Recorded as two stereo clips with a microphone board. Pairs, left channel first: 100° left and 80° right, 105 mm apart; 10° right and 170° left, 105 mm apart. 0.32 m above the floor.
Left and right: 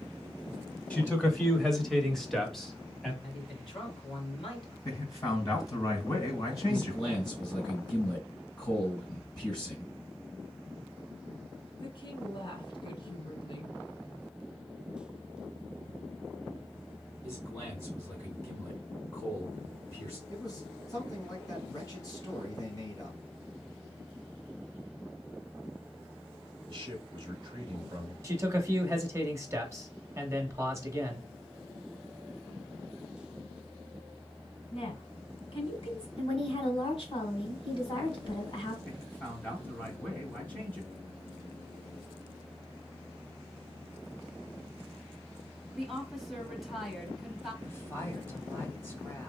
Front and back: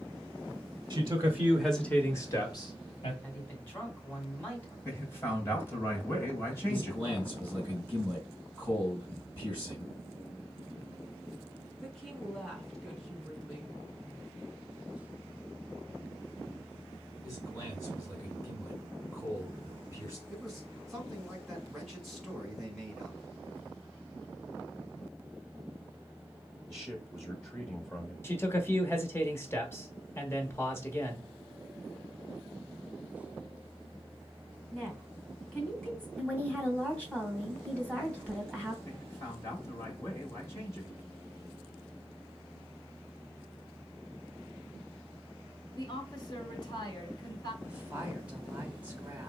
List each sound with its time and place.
0.9 s a man speaking: 170° right, 1.1 m; by 3.1 s 15° left, 1.7 m
3.2 s a man speaking: 60° left, 2.5 m
4.8 s a man speaking: 50° left, 2 m
6.7 s a man speaking: 55° left, 3 m
11.7 s a woman speaking: 75° left, 2 m
17.2 s a man speaking: 40° left, 3 m
20.3 s a man speaking: 80° left, 1.8 m
26.7 s a man speaking: 65° right, 1.0 m
28.2 s a man speaking: 55° right, 1.1 m
34.7 s a woman speaking: 70° left, 1.8 m
36.2 s a woman speaking: 60° left, 2.5 m
38.9 s a man speaking: 40° left, 1.8 m
45.7 s a woman speaking: 10° left, 1.9 m
47.6 s a woman speaking: 120° left, 1.2 m